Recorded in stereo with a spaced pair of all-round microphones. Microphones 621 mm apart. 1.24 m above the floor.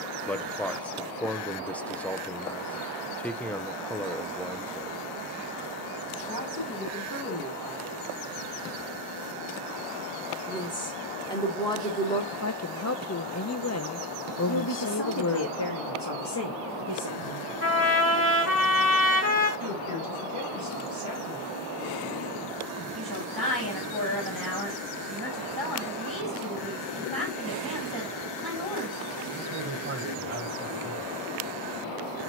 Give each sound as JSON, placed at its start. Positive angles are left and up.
{"t": 0.3, "sound": "a man speaking", "side_deg": 0, "distance_m": 0.7}
{"t": 6.3, "sound": "a woman speaking", "side_deg": -35, "distance_m": 7.0}
{"t": 10.5, "sound": "a woman speaking", "side_deg": 10, "distance_m": 2.5}
{"t": 12.3, "sound": "a woman speaking", "side_deg": 30, "distance_m": 0.7}
{"t": 14.5, "sound": "a woman speaking", "side_deg": 45, "distance_m": 1.8}
{"t": 17.6, "sound": "a trumpet", "side_deg": -25, "distance_m": 4.0}
{"t": 19.6, "sound": "a woman speaking", "side_deg": -25, "distance_m": 5.5}
{"t": 22.9, "sound": "a woman speaking", "side_deg": -35, "distance_m": 7.5}
{"t": 29.3, "sound": "a man speaking", "side_deg": -20, "distance_m": 5.0}